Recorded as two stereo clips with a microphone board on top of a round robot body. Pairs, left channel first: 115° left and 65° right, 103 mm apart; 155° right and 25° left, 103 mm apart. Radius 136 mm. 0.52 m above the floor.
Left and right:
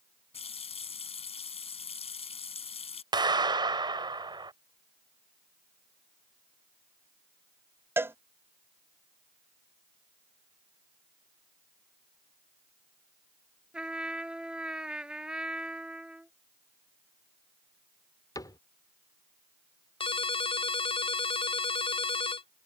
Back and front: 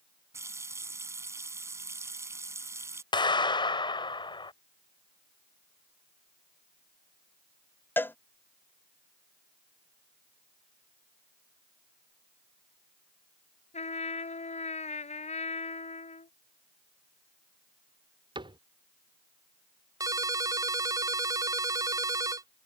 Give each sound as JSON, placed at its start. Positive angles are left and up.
{"t": 0.3, "sound": "a running tap", "azimuth_deg": 85}
{"t": 3.1, "sound": "a clap", "azimuth_deg": -115}
{"t": 8.0, "sound": "a cowbell", "azimuth_deg": -110}
{"t": 13.7, "sound": "a trumpet", "azimuth_deg": -150}
{"t": 18.4, "sound": "a cupboard door", "azimuth_deg": 60}
{"t": 20.0, "sound": "a ringtone", "azimuth_deg": 80}